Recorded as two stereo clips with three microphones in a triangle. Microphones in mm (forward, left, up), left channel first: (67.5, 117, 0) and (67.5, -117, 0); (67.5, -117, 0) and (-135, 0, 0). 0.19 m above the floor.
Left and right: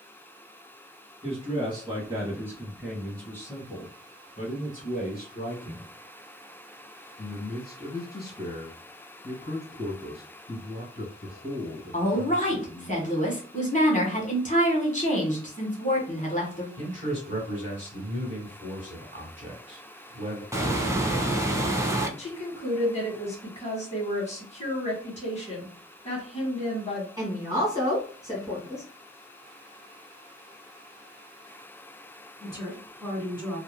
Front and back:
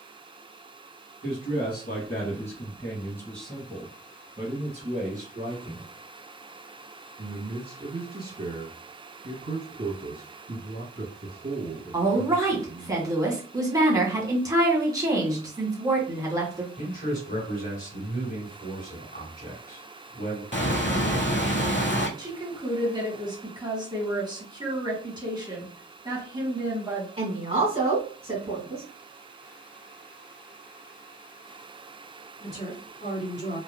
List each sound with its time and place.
1.2 s a man speaking: 30° right, 1.5 m; by 5.9 s 120° left, 1.7 m
7.2 s a man speaking: 120° left, 1.9 m
11.9 s a woman speaking: 90° left, 1.2 m
16.8 s a man speaking: 55° right, 2 m
20.5 s a bird: 15° right, 0.6 m
22.2 s a woman speaking: 100° left, 1.3 m
27.2 s a woman speaking: 155° right, 1.4 m
32.4 s a woman speaking: 5° right, 2 m